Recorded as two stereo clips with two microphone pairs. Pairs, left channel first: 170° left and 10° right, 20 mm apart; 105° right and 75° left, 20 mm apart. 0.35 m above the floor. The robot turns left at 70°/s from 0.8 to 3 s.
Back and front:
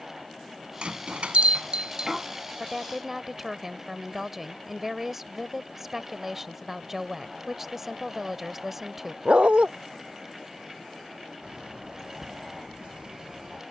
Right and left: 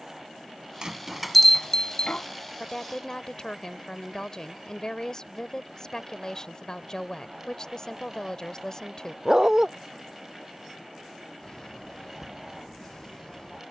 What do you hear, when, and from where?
0.8 s a bell: 20° left; by 2.2 s 80° right
2.6 s a woman speaking: 50° right; by 9.2 s 80° right
9.2 s a dog barking: 15° left
11.4 s a bird: 50° right